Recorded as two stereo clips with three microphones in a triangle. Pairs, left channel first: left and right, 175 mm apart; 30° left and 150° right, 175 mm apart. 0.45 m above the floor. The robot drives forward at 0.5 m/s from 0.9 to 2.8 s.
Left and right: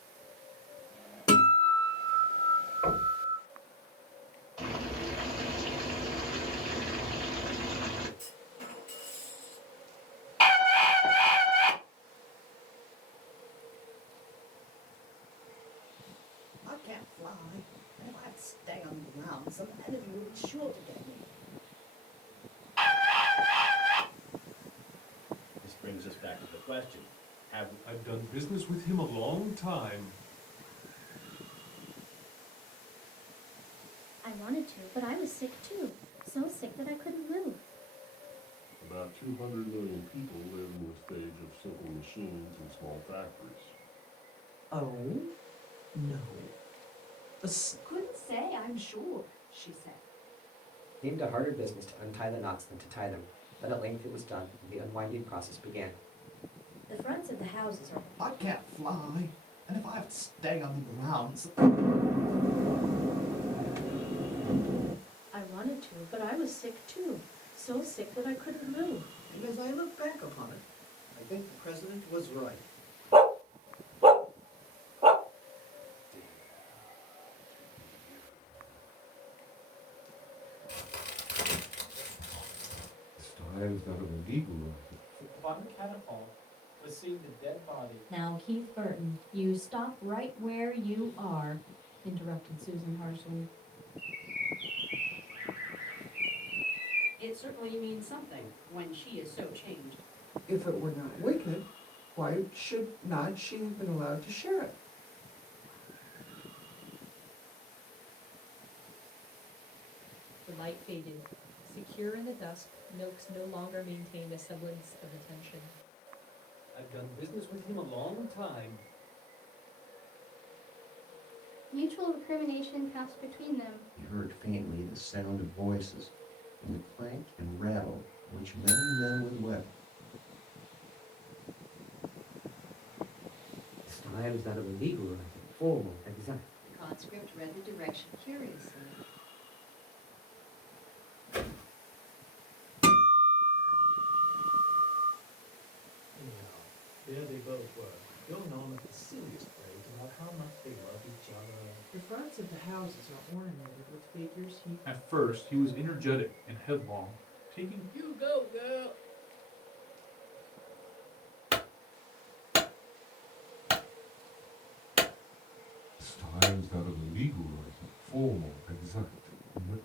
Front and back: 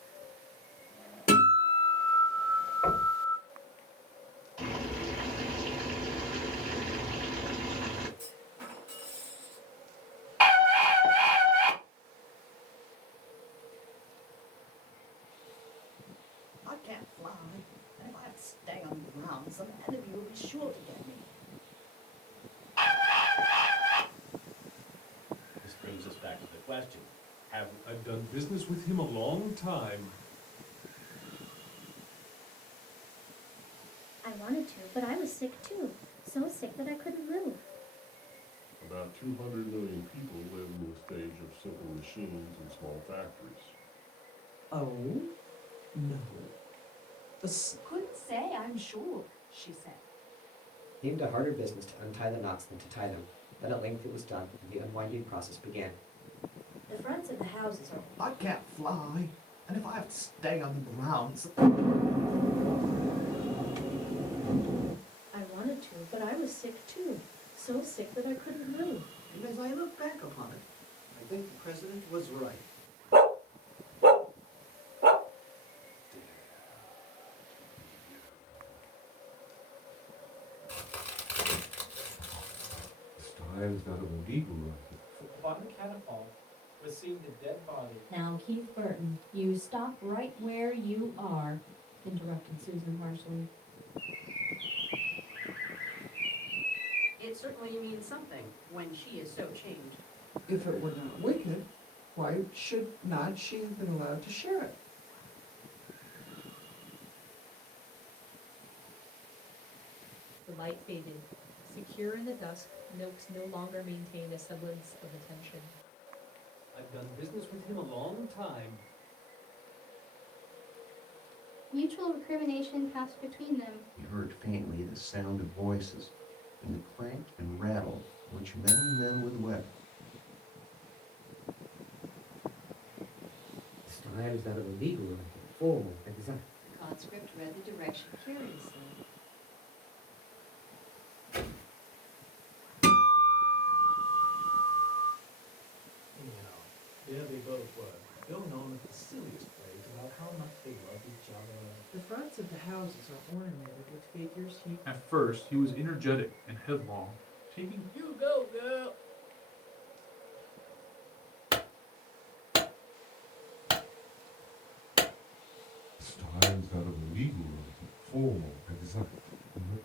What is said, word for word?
can't fly, and if I had to stay on the ground, some enemy would be sure to get me. This brings us back to the question. Have I've done business with him a long time. I wanted to, but I was sick too. So sick that I couldn't move. About two hundred million people live in the stage of simple machines and small factories. Oh? No. S Couldn't say, I'm sure, she said. It seemed a harder business to untie the knots than to tie them. Then at length it was done, and the unwinding process began. The fronts of the houses are... I can't fly, and if I have to stay on the ground... I wanted to, but I was sick too. So sick that I couldn't move. And as I look back upon it, I think the president was right. It's not a deep one. The quantum catapult received a dead body. Now, Keith Burton, you stop right where you are, interrupted Susan harshly. It certainly means something when she is so changed. If it were not wicked, why should not she have been allowed to share it? The light faded. Secure in the dusk, Noakes no longer maintained a semblance of attention. I've done business with him a long time. Mutual recrimination passed between them. He heard faintly the sound of voices, and the clank and rattle which many men would weapon. The style is that of a legal writing, formal, exact. The conscript read the direction curiously. There they both were, going on at the silliest phrase about how much they love each other. The fronts of the houses are ornamented with figures he... At first, he was energetic and headlong, taking... You go, girl! Style is that of a legal writing, formal, exact.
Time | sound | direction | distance
1.3 | a guitar | 30° left | 0.9 m
2.8 | knocking | 165° left | 1.7 m
4.6 | boiling | straight behind | 2 m
8.2 | a clunk | 130° left | 1.2 m
10.4 | a scream | 135° left | 1.0 m
16.6 | a man speaking | 110° right | 1.0 m
22.8 | a scream | 5° left | 0.9 m
25.6 | a man speaking | 140° left | 1.7 m
27.9 | a man speaking | 30° left | 0.9 m
34.2 | a woman speaking | 25° right | 0.8 m
38.8 | a man speaking | 120° left | 0.9 m
44.7 | a woman speaking | 15° left | 0.9 m
47.9 | a woman speaking | 120° left | 1.7 m
51.0 | a man speaking | 160° right | 1.1 m
56.9 | a woman speaking | 95° left | 1.2 m
58.2 | a man speaking | 80° right | 1.2 m
61.6 | a door slam | 125° right | 0.5 m
65.3 | a woman speaking | 175° left | 1.3 m
69.3 | a man speaking | 90° left | 1.2 m
73.1 | a dog barking | 145° right | 0.6 m
76.1 | whispering | 45° right | 1.0 m
80.7 | a crack | 110° left | 1.0 m
83.2 | a man speaking | 85° left | 0.9 m
85.3 | a man speaking | 135° left | 1.8 m
88.1 | a woman speaking | straight behind | 1.6 m
94.0 | a bird | 30° right | 1.2 m
97.2 | a woman speaking | 145° left | 2 m
100.5 | a woman speaking | 160° left | 2 m
110.5 | a woman speaking | 85° left | 0.9 m
116.7 | a man speaking | 115° left | 1.5 m
121.7 | a woman speaking | 120° left | 1.2 m
124.0 | a man speaking | 125° left | 1.8 m
128.7 | a buzzer | 105° right | 0.7 m
133.9 | a man speaking | 155° left | 1.0 m
136.7 | a woman speaking | 170° right | 1.4 m
141.3 | a whoosh | 165° right | 1.3 m
142.8 | a guitar | 150° right | 1.0 m
146.2 | a man speaking | 150° left | 1.4 m
151.9 | a woman speaking | 60° right | 1.3 m
154.8 | a man speaking | 50° right | 1.1 m
157.9 | a child speaking | 100° left | 0.6 m
161.5 | a clunk | 105° right | 0.6 m
166.0 | a man speaking | 160° left | 2 m